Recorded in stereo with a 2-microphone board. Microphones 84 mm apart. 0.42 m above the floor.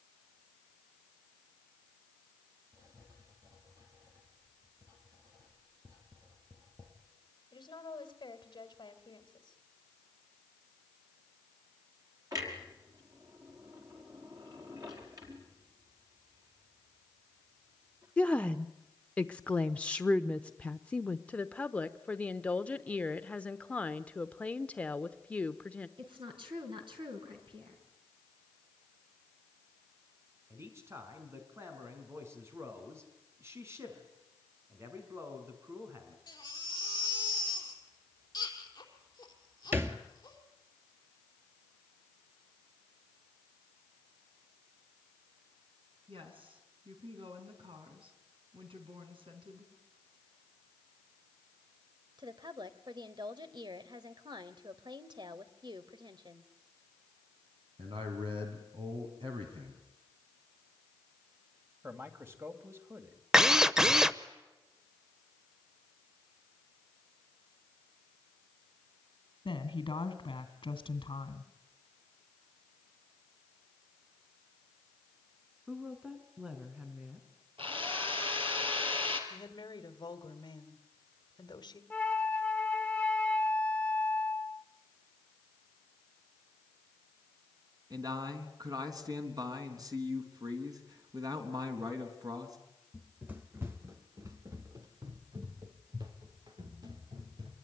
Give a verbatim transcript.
It is not always fair to judge by appearances. Good! Exclaimed shrewd Miss Patsy to the public, for the indulgent ear it has inclined to a plain tale with few pretend. It's not true, not true, cried Pierre. And each time the clamoring voices rose, she shivered, and every blow of the cruel hammer Yes, you can go in the cars, Winterbourne assented. To the public, for the indulgent ear it has inclined to a plain tale with few pretensions. And I read, oh, everything. Her microscope was hooded. Then he dodged back just in time. Who wrote that letter, Henriette? She had married a vulgar man, and though she... And I, could I stand by and see you freeze, without my right of frost?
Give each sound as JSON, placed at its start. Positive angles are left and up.
{"t": 2.7, "sound": "writing", "side_deg": -40, "distance_m": 6.5}
{"t": 7.5, "sound": "a woman speaking", "side_deg": 55, "distance_m": 2.5}
{"t": 12.3, "sound": "a clunk", "side_deg": -45, "distance_m": 5.0}
{"t": 18.2, "sound": "a woman speaking", "side_deg": 15, "distance_m": 0.7}
{"t": 21.3, "sound": "a woman speaking", "side_deg": 15, "distance_m": 0.9}
{"t": 26.0, "sound": "a woman speaking", "side_deg": -65, "distance_m": 5.5}
{"t": 30.5, "sound": "a man speaking", "side_deg": -30, "distance_m": 5.0}
{"t": 36.3, "sound": "a baby crying", "side_deg": 45, "distance_m": 4.5}
{"t": 39.7, "sound": "a thud", "side_deg": -25, "distance_m": 2.0}
{"t": 46.1, "sound": "a woman speaking", "side_deg": -75, "distance_m": 5.0}
{"t": 52.2, "sound": "a woman speaking", "side_deg": -55, "distance_m": 1.7}
{"t": 57.8, "sound": "a man speaking", "side_deg": -75, "distance_m": 3.0}
{"t": 61.8, "sound": "a man speaking", "side_deg": -30, "distance_m": 2.5}
{"t": 63.3, "sound": "a drill", "side_deg": -5, "distance_m": 0.7}
{"t": 69.5, "sound": "a woman speaking", "side_deg": 65, "distance_m": 2.5}
{"t": 75.7, "sound": "a woman speaking", "side_deg": -10, "distance_m": 3.5}
{"t": 77.6, "sound": "a drill", "side_deg": -75, "distance_m": 3.5}
{"t": 79.3, "sound": "a woman speaking", "side_deg": 50, "distance_m": 2.5}
{"t": 81.9, "sound": "a flute", "side_deg": 15, "distance_m": 0.7}
{"t": 87.9, "sound": "a man speaking", "side_deg": -45, "distance_m": 3.5}
{"t": 92.9, "sound": "running footsteps", "side_deg": -10, "distance_m": 1.5}